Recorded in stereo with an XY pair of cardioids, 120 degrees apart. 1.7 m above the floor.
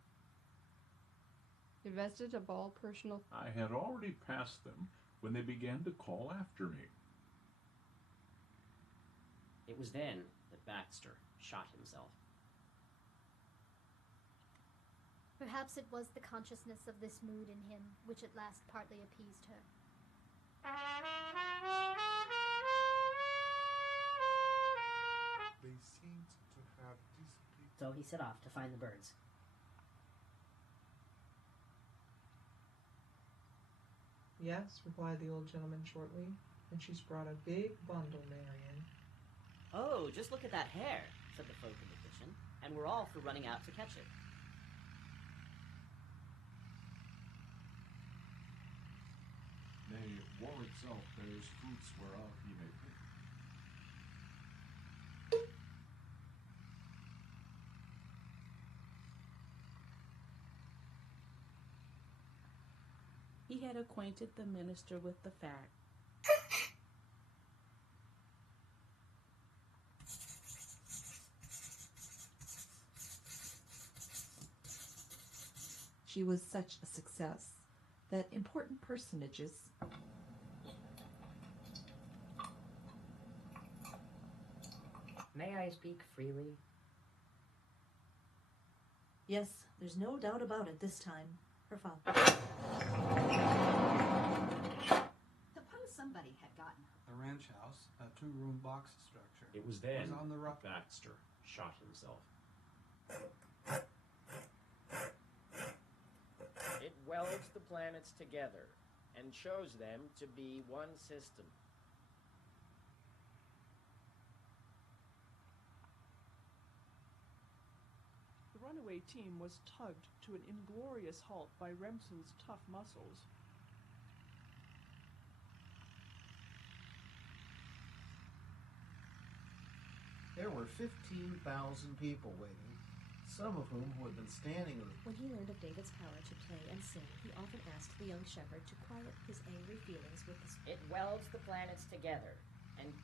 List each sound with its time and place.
1.8 s a woman speaking: 40° right, 0.5 m
3.3 s a man speaking: straight ahead, 0.9 m
9.7 s a man speaking: 10° right, 1.0 m
15.4 s a woman speaking: 30° right, 0.5 m
20.6 s a trumpet: 10° right, 0.7 m
25.6 s a man speaking: 35° right, 1.2 m
27.8 s a man speaking: 15° left, 0.8 m
34.4 s a woman speaking: 40° right, 1.2 m
39.7 s a man speaking: 50° right, 0.6 m
49.9 s a man speaking: 50° right, 1.4 m
55.3 s a cowbell: 65° right, 0.7 m
63.5 s a woman speaking: 20° right, 0.5 m
66.2 s a gasp: 30° right, 0.9 m
70.0 s writing: 5° right, 1.3 m
76.1 s a woman speaking: 15° right, 0.6 m
79.8 s chewing: 15° right, 1.6 m
85.3 s a man speaking: 15° right, 1.4 m
89.3 s a woman speaking: 5° left, 1.0 m
92.1 s a sliding door: 10° left, 0.8 m
95.5 s a woman speaking: 20° left, 0.9 m
97.1 s a man speaking: 25° right, 1.5 m
99.5 s a man speaking: 60° right, 1.2 m
103.1 s sawing: 10° right, 1.3 m
106.8 s a man speaking: 30° left, 0.6 m
118.5 s a woman speaking: 15° right, 0.5 m
130.4 s a man speaking: 15° right, 1.6 m
135.1 s a woman speaking: 10° right, 0.7 m
140.7 s a man speaking: 70° right, 0.8 m